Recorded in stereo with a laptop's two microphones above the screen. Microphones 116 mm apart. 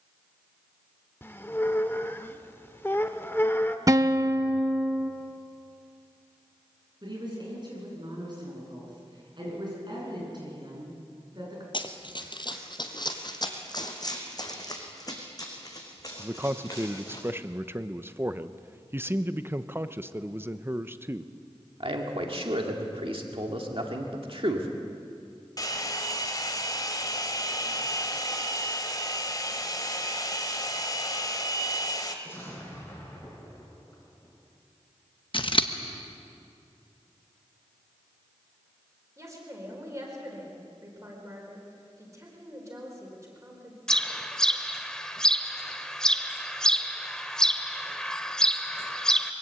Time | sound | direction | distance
1.2 | a squeak | 20° left (ahead or behind) | 0.7 m
3.9 | a guitar | 30° right (ahead or behind) | 1.1 m
7.0 | a woman speaking | 40° right (ahead or behind) | 9.5 m
11.7 | running footsteps | 50° left (ahead or behind) | 1.6 m
16.2 | a man speaking | 20° right (ahead or behind) | 0.6 m
21.8 | a man speaking | 55° right (ahead or behind) | 1.9 m
25.6 | a hair dryer | 35° left (ahead or behind) | 2 m
32.2 | an explosion | 20° left (ahead or behind) | 7.5 m
35.3 | scissors | 50° left (ahead or behind) | 1.0 m
39.2 | a woman speaking | 30° right (ahead or behind) | 4 m
43.9 | a bird | 5° left (ahead or behind) | 0.9 m